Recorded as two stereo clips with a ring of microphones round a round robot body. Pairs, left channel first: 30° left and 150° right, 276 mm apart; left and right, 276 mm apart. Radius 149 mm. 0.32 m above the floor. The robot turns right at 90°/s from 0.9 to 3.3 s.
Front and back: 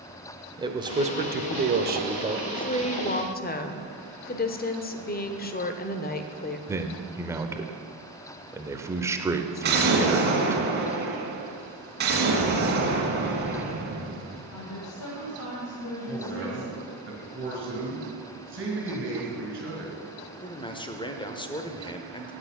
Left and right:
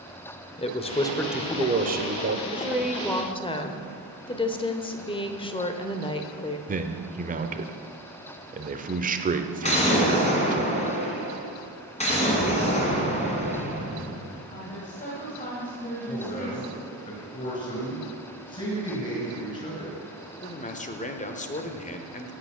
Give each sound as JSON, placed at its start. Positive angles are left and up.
{"t": 0.6, "sound": "a man speaking", "azimuth_deg": 145, "distance_m": 1.1}
{"t": 2.5, "sound": "a woman speaking", "azimuth_deg": -35, "distance_m": 0.9}
{"t": 6.7, "sound": "a man speaking", "azimuth_deg": -80, "distance_m": 0.9}
{"t": 9.6, "sound": "an explosion", "azimuth_deg": 155, "distance_m": 2.5}
{"t": 14.5, "sound": "a woman speaking", "azimuth_deg": 35, "distance_m": 2.5}
{"t": 16.1, "sound": "a man speaking", "azimuth_deg": 155, "distance_m": 4.5}
{"t": 20.4, "sound": "a man speaking", "azimuth_deg": 80, "distance_m": 1.1}